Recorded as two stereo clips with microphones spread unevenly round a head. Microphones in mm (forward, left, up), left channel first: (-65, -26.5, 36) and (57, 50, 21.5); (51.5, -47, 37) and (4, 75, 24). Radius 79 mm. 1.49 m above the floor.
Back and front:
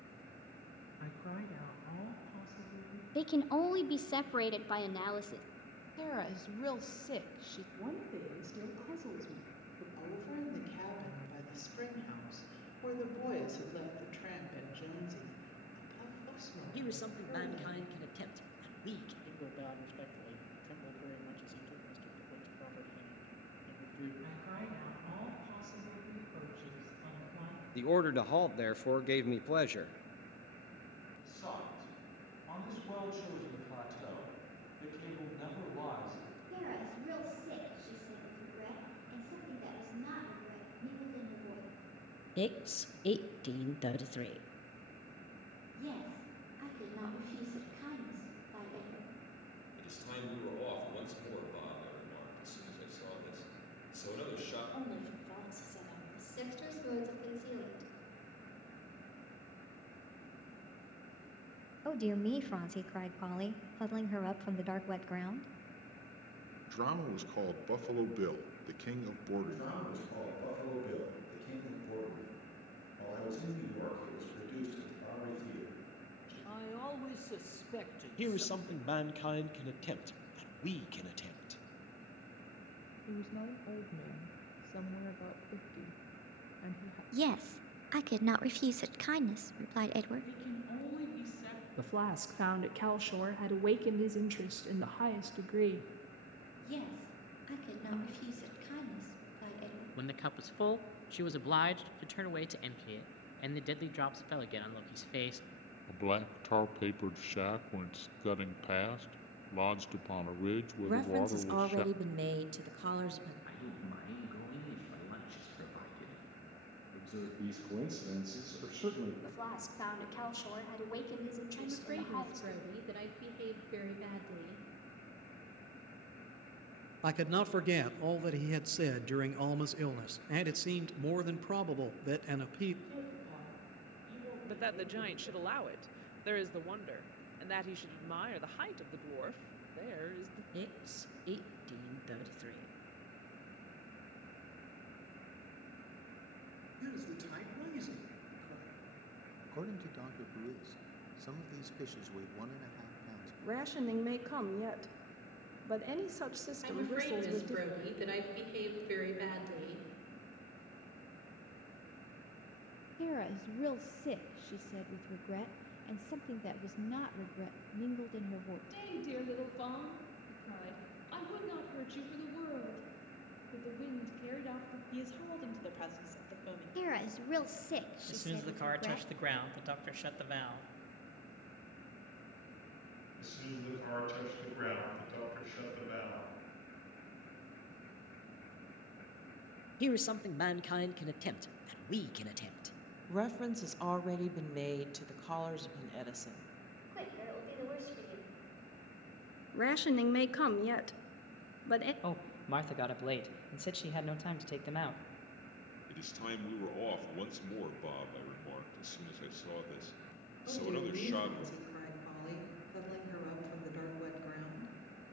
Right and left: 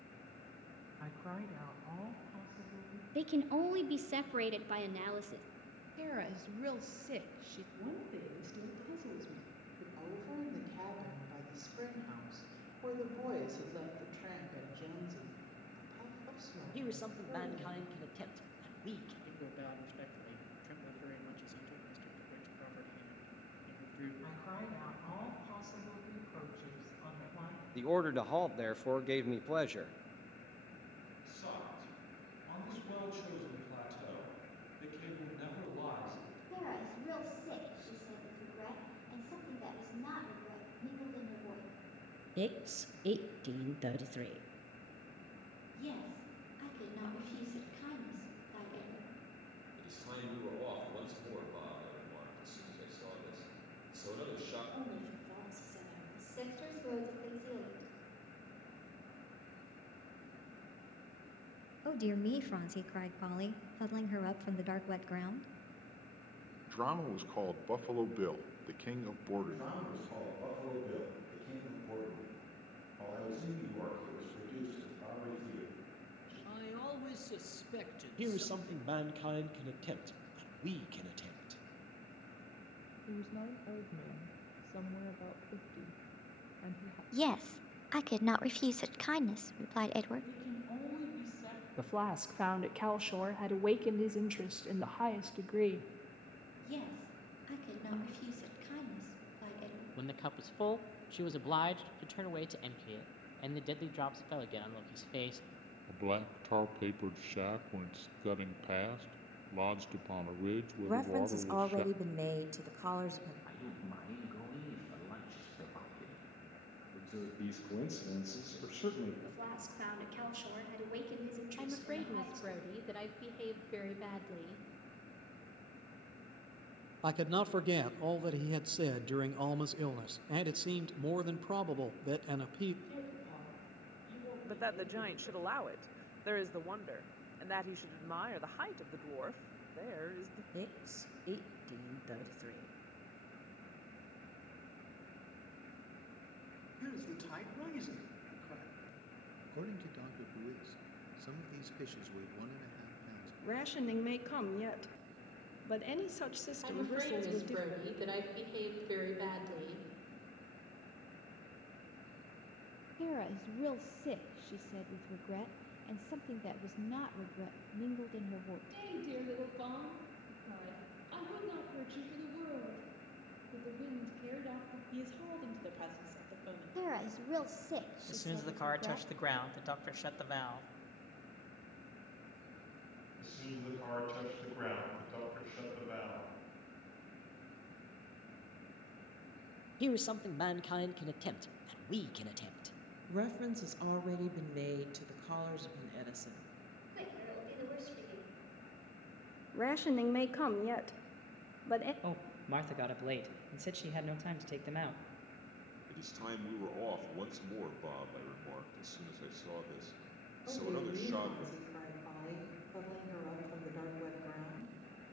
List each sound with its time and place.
1.0 s a woman speaking: 165° right, 1.4 m; by 3.0 s 170° right, 3 m
3.1 s a woman speaking: 150° left, 0.9 m
6.0 s a woman speaking: 155° left, 1.2 m
7.8 s a woman speaking: 105° left, 3 m
10.0 s a woman speaking: straight behind, 4.5 m
16.7 s a man speaking: 155° right, 1.9 m
19.2 s a man speaking: 90° right, 2 m
24.2 s a woman speaking: 5° right, 6 m
27.8 s a man speaking: 165° right, 0.5 m
31.2 s a man speaking: 80° right, 8.5 m
36.5 s a woman speaking: straight ahead, 5 m
42.4 s a woman speaking: 160° left, 0.7 m
45.8 s a woman speaking: 40° right, 4 m
49.8 s a man speaking: 175° left, 7 m
54.7 s a woman speaking: 160° left, 5.5 m
56.4 s a woman speaking: 145° right, 5.5 m
61.9 s a woman speaking: 65° right, 1.1 m
66.7 s a man speaking: 30° left, 1.2 m
69.5 s a man speaking: 165° right, 7.5 m
76.5 s a man speaking: 70° right, 1.6 m
78.2 s a man speaking: 165° left, 1.1 m
83.1 s a woman speaking: 115° right, 0.7 m
87.1 s a woman speaking: 15° left, 0.5 m
90.2 s a woman speaking: 135° right, 4 m
91.8 s a woman speaking: 25° left, 0.6 m
96.6 s a woman speaking: 110° right, 3.5 m
100.0 s a man speaking: 130° right, 0.7 m
105.9 s a man speaking: 165° left, 0.6 m
110.8 s a woman speaking: 40° left, 1.3 m
113.5 s a man speaking: 140° right, 2.5 m
117.4 s a man speaking: 30° right, 2 m
119.2 s a woman speaking: 145° left, 3.5 m
121.6 s a woman speaking: 15° left, 1.3 m
127.0 s a man speaking: 60° left, 0.6 m
132.8 s a woman speaking: 30° right, 5.5 m
134.4 s a woman speaking: 45° left, 0.5 m
140.5 s a woman speaking: 40° left, 0.7 m
146.8 s a man speaking: 10° left, 4.5 m
149.4 s a man speaking: 100° left, 1.2 m
153.4 s a woman speaking: 40° right, 1.2 m
156.6 s a woman speaking: 55° left, 5.5 m
163.0 s a woman speaking: 115° right, 0.5 m
168.7 s a woman speaking: 165° left, 3 m
174.9 s a woman speaking: 165° left, 2.5 m
176.8 s a woman speaking: straight behind, 1.1 m
178.1 s a man speaking: 5° right, 1.4 m
183.2 s a man speaking: 150° right, 8 m
189.8 s a man speaking: 125° right, 0.7 m
193.1 s a woman speaking: 125° left, 1.4 m
196.9 s a woman speaking: 110° left, 6.5 m
199.5 s a woman speaking: 145° right, 0.7 m
202.0 s a man speaking: 160° left, 1.2 m
205.9 s a man speaking: 175° left, 1.7 m
210.5 s a woman speaking: 145° right, 4.5 m